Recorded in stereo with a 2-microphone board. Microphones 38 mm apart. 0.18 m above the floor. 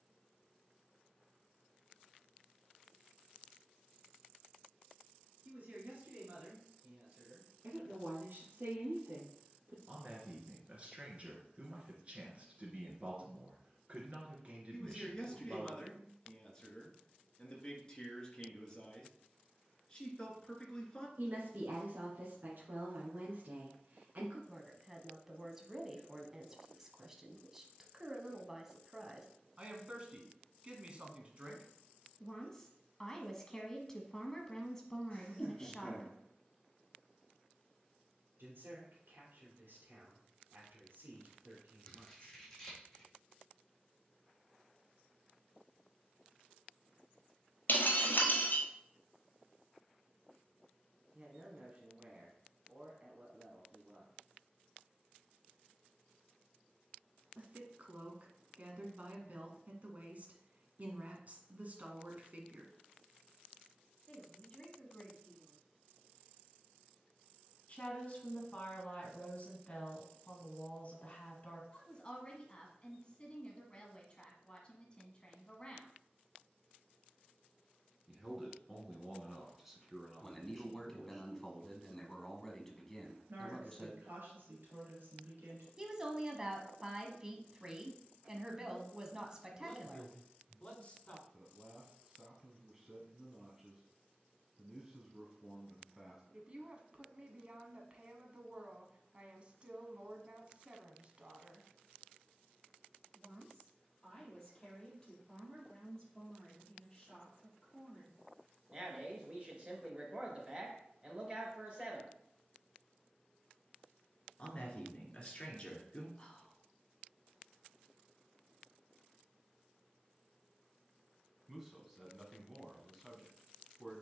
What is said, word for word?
He was here yesterday, Mother, he answered her. I don't know why they should say anything. But on that evening, a stranger who might have chanced to be in Baltimore could not have gained admission. He was here yesterday, Mother, he answered her, and the big tears came to his eyes. She felt perfectly fine. He must be at his office by twelve on Wednesday. And could Margaret had not the words ready for an answer to this question, which took her a little by surprise. I am thirsty. Give me something to drink. Once, I was carried to Farmer Brown's barn in a shower. Genseric captured this town after a siege of thirteen months. He had no notion where or at what level he was. A thick cloak, gathered by a belt at the waist, enwraps the stalwart figure. They only drink a great deal. Shadows from the firelight rose and fell upon the walls of the half-dark. I was already up and sitting near the railway track watching the tin train go round. He held it only long enough to secure an eye. When the needlework had been unfolded and they were all ready to begin, Margaret stood cautiously toward us and began to... He was only about five feet three, and her build was not spectacular. Blood stopped. At last, stockings were set in the notches. The nooses were formed and fastened. If you have put me beyond the pale of the world, I am still Lord Mount Severn's daughter. Once, I was carried to Farmer Brown's barn in a shock of corn. Nowadays, we should simply record the fact and look out for a seven. On that evening, a stranger who... Oh. Mousseau said nothing more on the subject. For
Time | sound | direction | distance
5.5 | a man speaking | 50° right (ahead or behind) | 3 m
7.6 | a woman speaking | 65° right (ahead or behind) | 3 m
9.9 | a man speaking | 35° right (ahead or behind) | 2.5 m
14.7 | a man speaking | 20° left (ahead or behind) | 2.5 m
21.2 | a woman speaking | 50° right (ahead or behind) | 2.5 m
24.5 | a woman speaking | 10° right (ahead or behind) | 1.0 m
29.6 | a man speaking | 30° right (ahead or behind) | 1.7 m
32.2 | a woman speaking | 15° left (ahead or behind) | 1.2 m
35.1 | laughter | 20° left (ahead or behind) | 3.5 m
38.4 | a man speaking | 65° right (ahead or behind) | 3 m
41.9 | scissors | 15° left (ahead or behind) | 4 m
47.7 | breaking glass | 55° left (ahead or behind) | 1.3 m
51.1 | a man speaking | 30° right (ahead or behind) | 1.5 m
57.4 | a woman speaking | 45° right (ahead or behind) | 1.7 m
64.1 | a woman speaking | 25° left (ahead or behind) | 1.6 m
67.7 | a woman speaking | 40° left (ahead or behind) | 2.0 m
71.7 | a woman speaking | 30° left (ahead or behind) | 1.5 m
78.1 | a man speaking | 5° right (ahead or behind) | 2 m
80.2 | a man speaking | 10° left (ahead or behind) | 1.3 m
83.3 | a woman speaking | 65° right (ahead or behind) | 3.5 m
85.8 | a woman speaking | 20° right (ahead or behind) | 1.2 m
89.6 | a man speaking | 35° left (ahead or behind) | 2.0 m
91.3 | a man speaking | 10° right (ahead or behind) | 1.2 m
96.3 | a woman speaking | 30° right (ahead or behind) | 1.3 m
103.1 | a woman speaking | 15° left (ahead or behind) | 4.5 m
108.7 | a man speaking | 30° right (ahead or behind) | 3 m
114.4 | a man speaking | 30° left (ahead or behind) | 2.5 m
116.2 | whispering | 25° left (ahead or behind) | 1.4 m
121.5 | a man speaking | 5° right (ahead or behind) | 1.7 m